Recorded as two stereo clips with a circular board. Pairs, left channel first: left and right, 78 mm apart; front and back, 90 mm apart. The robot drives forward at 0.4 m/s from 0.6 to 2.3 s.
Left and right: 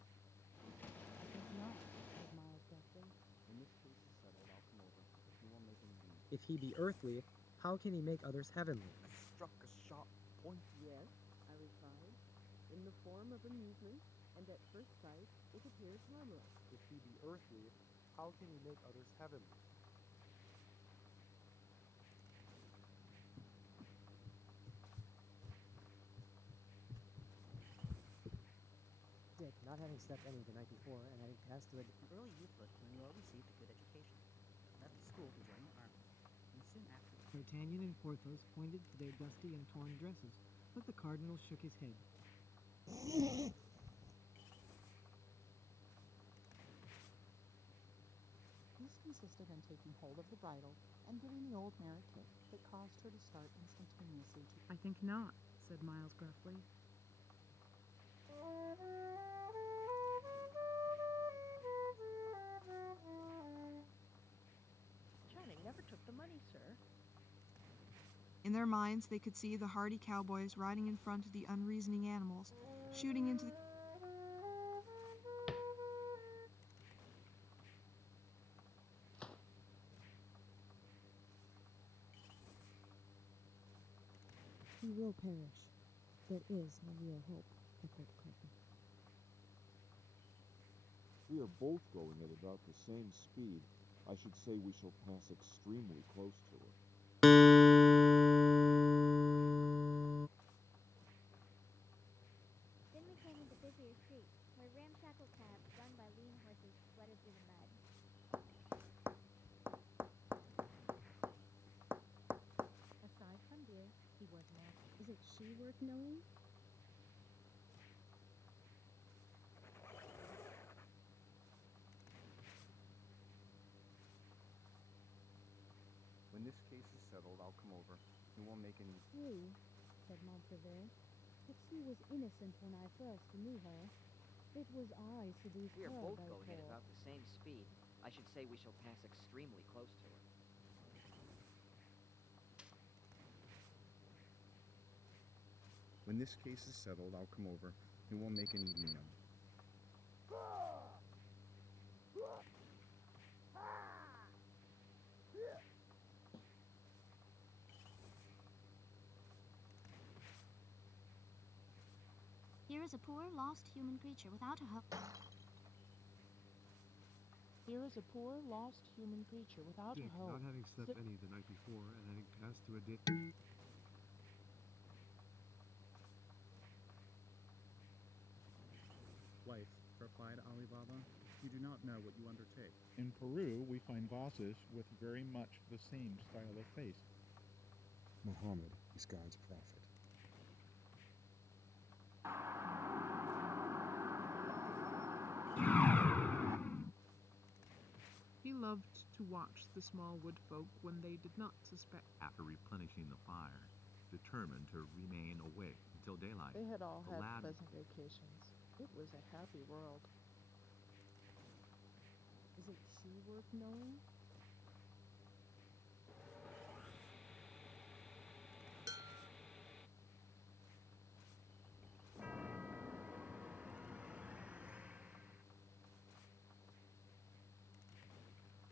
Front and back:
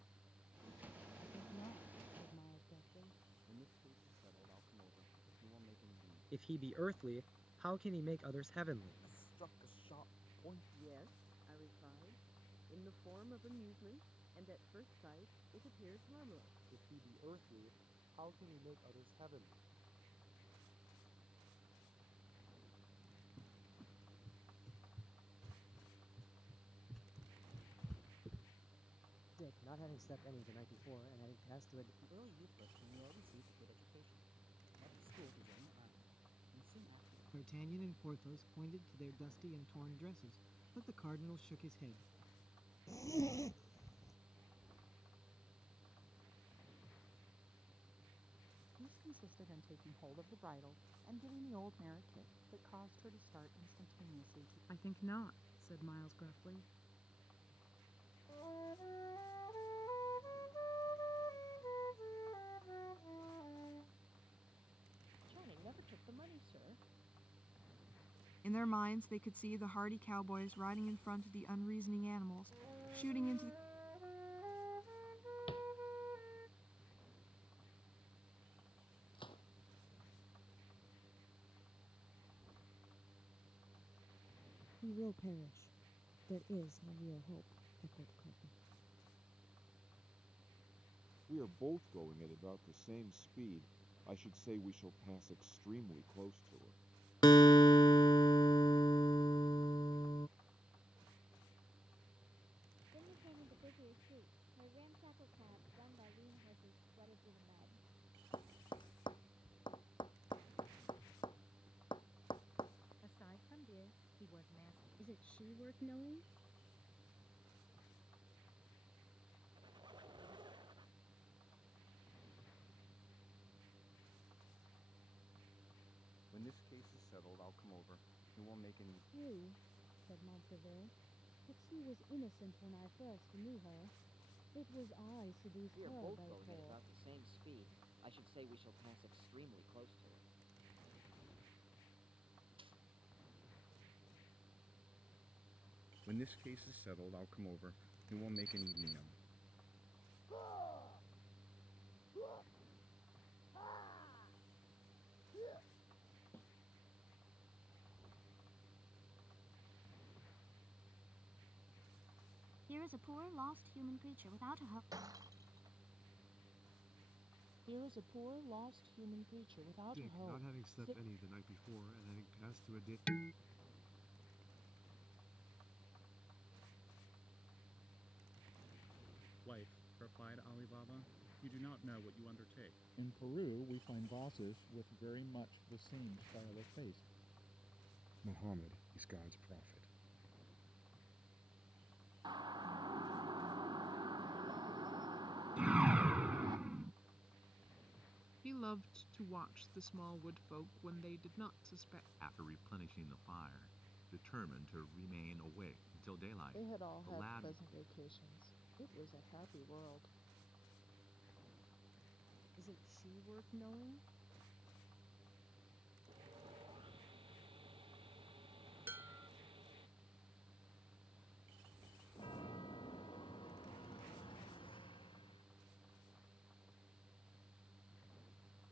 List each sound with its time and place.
1.2 s a woman speaking: 25° left
3.5 s a man speaking: 120° left
6.3 s a man speaking: 100° left
9.0 s a man speaking: 10° left
10.7 s a woman speaking: 105° right
16.7 s a man speaking: 165° left
23.4 s a cupboard door: 85° right
29.4 s a man speaking: 45° right
32.0 s a man speaking: 175° left
37.3 s a man speaking: 70° left
42.9 s a zipper: 50° right
48.8 s a woman speaking: 105° right
54.7 s a woman speaking: 45° right
58.3 s a flute: 45° right
65.3 s a woman speaking: 165° left
68.4 s a woman speaking: 15° left
72.5 s a flute: 115° right
75.5 s tapping: 5° right
79.2 s a gunshot: 15° left
84.8 s a woman speaking: 55° right
91.3 s a man speaking: 100° right
97.2 s a guitar: 5° left
102.9 s a woman speaking: straight behind
108.3 s tapping: 25° right
113.0 s a woman speaking: 65° right
115.0 s a woman speaking: 75° right
119.5 s a squeak: 145° left
126.3 s a man speaking: 45° right
129.1 s a woman speaking: 45° left
135.8 s a man speaking: 175° right
142.6 s a dropped coin: 165° right
146.1 s a man speaking: 115° right
148.4 s an alarm: 170° right
150.3 s a scream: 25° right
156.3 s a snare drum: 65° left
162.7 s a woman speaking: 165° right
164.9 s breaking glass: 135° right
167.7 s a woman speaking: 165° left
169.9 s a man speaking: 115° right
173.1 s dishes clattering: 75° left
179.4 s a man speaking: 70° right
183.0 s a man speaking: 15° left
188.2 s a man speaking: 110° right
192.2 s a siren: 145° right
195.6 s a whoosh: 120° left
198.4 s a woman speaking: 75° right
202.2 s a man speaking: 70° left
206.5 s a woman speaking: 15° left
212.6 s a woman speaking: 90° right
216.1 s sawing: 175° left
218.9 s dishes clattering: 115° right
222.2 s a chime: 15° right